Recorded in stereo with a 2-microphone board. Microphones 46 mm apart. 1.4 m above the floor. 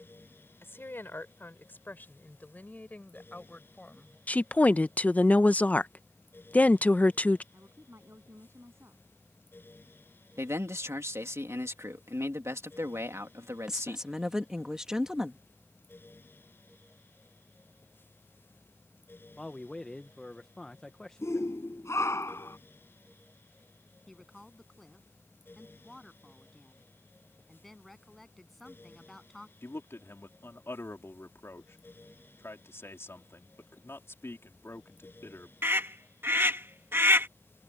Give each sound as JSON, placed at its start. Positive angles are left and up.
{"t": 0.6, "sound": "a woman speaking", "side_deg": 60}
{"t": 4.3, "sound": "a woman speaking", "side_deg": 35}
{"t": 7.5, "sound": "a woman speaking", "side_deg": -70}
{"t": 10.4, "sound": "a man speaking", "side_deg": -85}
{"t": 13.7, "sound": "a woman speaking", "side_deg": -15}
{"t": 19.4, "sound": "a man speaking", "side_deg": 15}
{"t": 21.2, "sound": "a shout", "side_deg": 90}
{"t": 24.1, "sound": "a woman speaking", "side_deg": 5}
{"t": 29.6, "sound": "a man speaking", "side_deg": 65}
{"t": 35.6, "sound": "a scream", "side_deg": -55}